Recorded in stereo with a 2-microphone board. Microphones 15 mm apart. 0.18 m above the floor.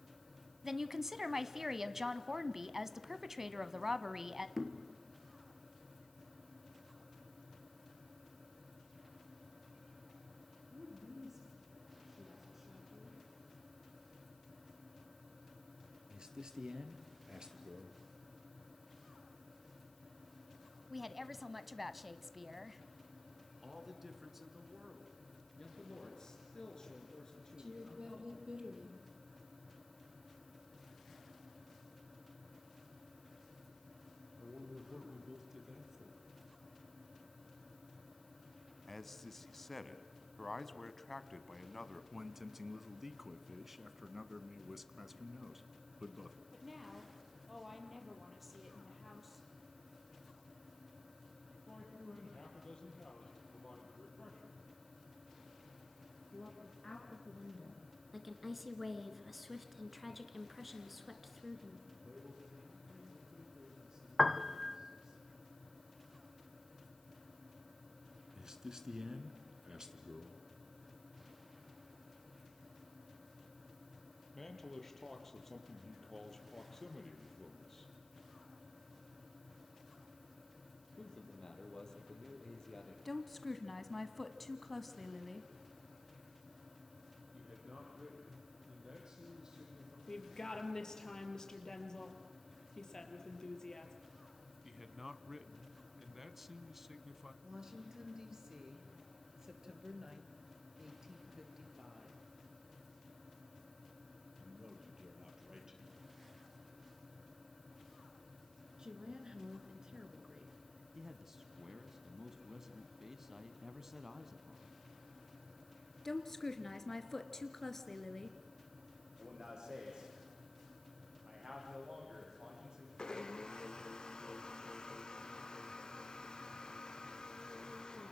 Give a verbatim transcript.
Then you consider my theory of John Hornby as the perpetrator of the robbery at... Is this the end? Asked the girl. We had ever so much about Shakespeare. All the difference in the world. Yet the Lord still showed mercy to you. Well, bitterly. I wonder what we both did that for. As Sissy said it, her eyes were attracted by another. One tempting little decoy fish after another may whisk past her nose. But both. But now, oh, I never want to see it in the house. Like you were in half a dozen cows providing the refresher. Looked out of the window. Like an icy wave, a swift and tragic impression swept through him. Is this the end? Asked the girl. Mantelish talks of something he calls proximity focus. The truth of the matter was that the new Asiatic... Don't scrutinize my foot too closely, Lily. You had not written the next news to him. We've got him this time, Mister Denzel, he said with enthusiasm. He had not written, and that seemed to signify... Washington, D C, September ninth, eighteen fifty-five. You know you dare not write to me. She ran home in terrible grief. He had the squarest and most resolute face I ever set eyes upon. Don't scrutinize my foot too closely, Lily. I will not say it. I have no longer Washington.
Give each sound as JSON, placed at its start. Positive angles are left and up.
{"t": 0.6, "sound": "a woman speaking", "side_deg": -30, "distance_m": 1.1}
{"t": 4.6, "sound": "knocking", "side_deg": -5, "distance_m": 2.0}
{"t": 10.7, "sound": "a woman speaking", "side_deg": -20, "distance_m": 8.5}
{"t": 16.1, "sound": "a man speaking", "side_deg": -65, "distance_m": 3.0}
{"t": 20.9, "sound": "a woman speaking", "side_deg": -10, "distance_m": 1.0}
{"t": 23.6, "sound": "a man speaking", "side_deg": -20, "distance_m": 2.5}
{"t": 25.6, "sound": "a man speaking", "side_deg": 45, "distance_m": 3.5}
{"t": 27.6, "sound": "a woman speaking", "side_deg": -75, "distance_m": 5.0}
{"t": 34.4, "sound": "a man speaking", "side_deg": -35, "distance_m": 4.5}
{"t": 38.9, "sound": "a man speaking", "side_deg": 15, "distance_m": 1.2}
{"t": 42.1, "sound": "a man speaking", "side_deg": -15, "distance_m": 1.3}
{"t": 46.5, "sound": "a woman speaking", "side_deg": -10, "distance_m": 4.0}
{"t": 51.7, "sound": "a man speaking", "side_deg": 70, "distance_m": 6.5}
{"t": 56.3, "sound": "a woman speaking", "side_deg": 45, "distance_m": 3.0}
{"t": 58.1, "sound": "a woman speaking", "side_deg": -5, "distance_m": 2.5}
{"t": 62.0, "sound": "a man speaking", "side_deg": -60, "distance_m": 8.5}
{"t": 64.2, "sound": "a piano", "side_deg": -15, "distance_m": 0.8}
{"t": 68.3, "sound": "a man speaking", "side_deg": -45, "distance_m": 2.5}
{"t": 74.3, "sound": "a man speaking", "side_deg": 20, "distance_m": 4.5}
{"t": 81.0, "sound": "a man speaking", "side_deg": 45, "distance_m": 4.5}
{"t": 83.0, "sound": "a woman speaking", "side_deg": 5, "distance_m": 1.2}
{"t": 87.3, "sound": "a man speaking", "side_deg": -60, "distance_m": 6.0}
{"t": 90.1, "sound": "a woman speaking", "side_deg": 45, "distance_m": 4.0}
{"t": 94.6, "sound": "a man speaking", "side_deg": -20, "distance_m": 1.1}
{"t": 97.4, "sound": "a woman speaking", "side_deg": -40, "distance_m": 4.0}
{"t": 104.4, "sound": "a man speaking", "side_deg": -50, "distance_m": 5.0}
{"t": 108.8, "sound": "a woman speaking", "side_deg": -55, "distance_m": 2.5}
{"t": 111.0, "sound": "a man speaking", "side_deg": -30, "distance_m": 1.3}
{"t": 116.0, "sound": "a woman speaking", "side_deg": 25, "distance_m": 2.5}
{"t": 119.2, "sound": "a man speaking", "side_deg": -65, "distance_m": 8.0}
{"t": 123.0, "sound": "a blender", "side_deg": 75, "distance_m": 2.0}